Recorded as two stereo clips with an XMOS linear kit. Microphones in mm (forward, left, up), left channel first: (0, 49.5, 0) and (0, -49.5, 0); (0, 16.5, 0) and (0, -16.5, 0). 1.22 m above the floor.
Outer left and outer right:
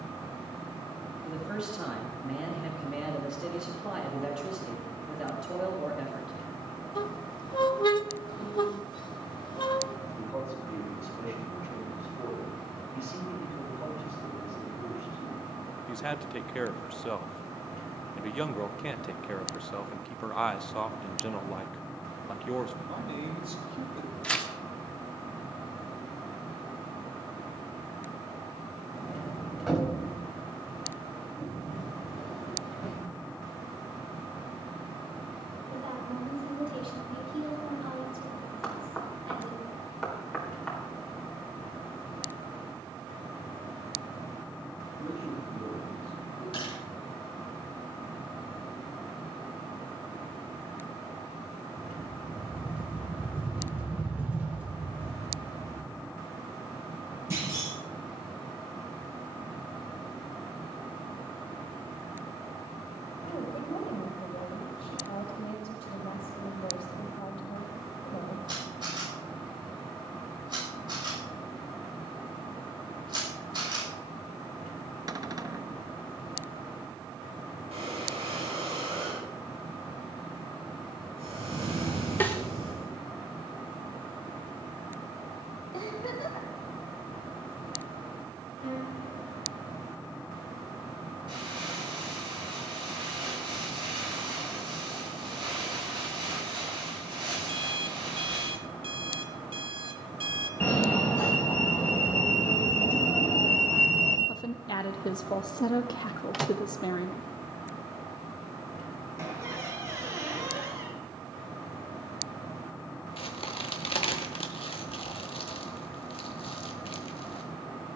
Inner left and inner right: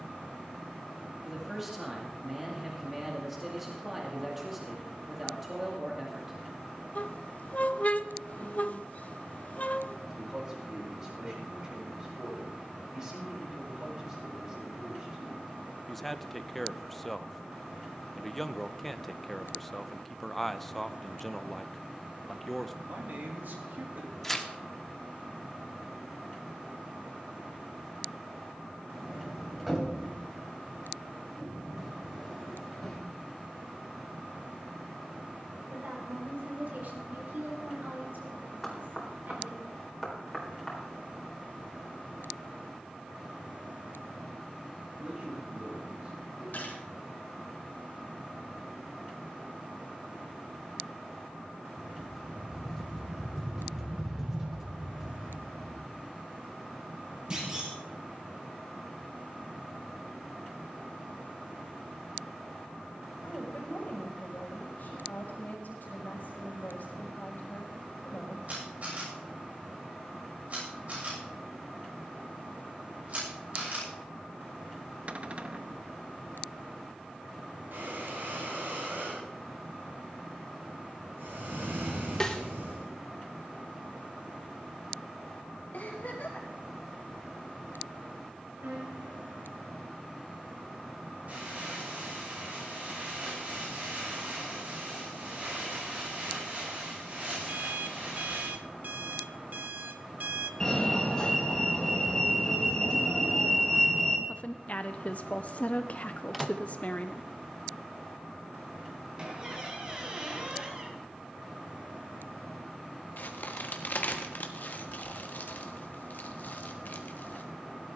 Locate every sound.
1.2 s a man speaking: 5° right (ahead or behind), 2 m
7.0 s a squeak: 50° left (ahead or behind), 0.6 m
10.1 s a man speaking: 25° right (ahead or behind), 8 m
15.9 s a man speaking: 5° left (ahead or behind), 0.6 m
22.9 s a man speaking: 70° right (ahead or behind), 2.5 m
24.2 s tearing paper: 10° left (ahead or behind), 1.2 m
28.9 s a sliding door: centre (ahead or behind), 3.5 m
35.7 s a woman speaking: 65° right (ahead or behind), 4 m
38.6 s knocking: 5° left (ahead or behind), 4 m
45.0 s a man speaking: 30° right (ahead or behind), 6.5 m
46.5 s a camera shutter: 65° left (ahead or behind), 3.5 m
51.8 s a rattle: 15° right (ahead or behind), 3 m
57.3 s a clunk: 25° right (ahead or behind), 6.5 m
63.2 s a woman speaking: 75° left (ahead or behind), 5 m
68.5 s a camera shutter: 50° right (ahead or behind), 7 m
75.1 s a cupboard door: 40° right (ahead or behind), 0.7 m
77.7 s breathing: 85° right, 5 m
82.2 s a snare drum: 20° left (ahead or behind), 1.8 m
85.7 s a giggle: 60° left (ahead or behind), 3.5 m
88.6 s a piano: 65° right (ahead or behind), 7 m
91.3 s crumpling: 55° right (ahead or behind), 7.5 m
97.5 s an alarm clock: 60° right (ahead or behind), 0.8 m
100.6 s a fire alarm: 20° left (ahead or behind), 3 m
104.3 s a woman speaking: 45° left (ahead or behind), 0.5 m
106.3 s a microwave: centre (ahead or behind), 0.7 m
109.2 s a squeak: 30° right (ahead or behind), 3 m
113.2 s a crack: 65° left (ahead or behind), 1.3 m